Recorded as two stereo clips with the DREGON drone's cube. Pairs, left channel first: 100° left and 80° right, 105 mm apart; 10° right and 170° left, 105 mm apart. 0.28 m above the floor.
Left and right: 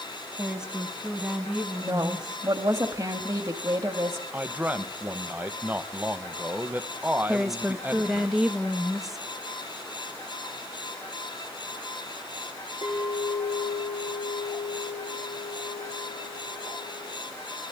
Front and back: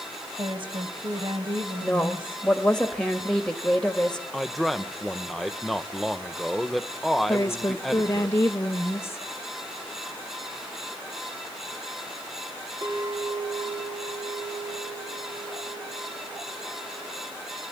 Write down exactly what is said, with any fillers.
No, what was apparently the greater risk. I dreamt one night not long ago that I there is both good and evil in this.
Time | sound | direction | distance
0.4 | a woman speaking | 160° right | 1.8 m
1.8 | a woman speaking | 90° right | 1.4 m
4.3 | a man speaking | 100° right | 0.9 m
7.3 | a woman speaking | 5° left | 1.0 m
12.8 | a clink | 130° left | 5.5 m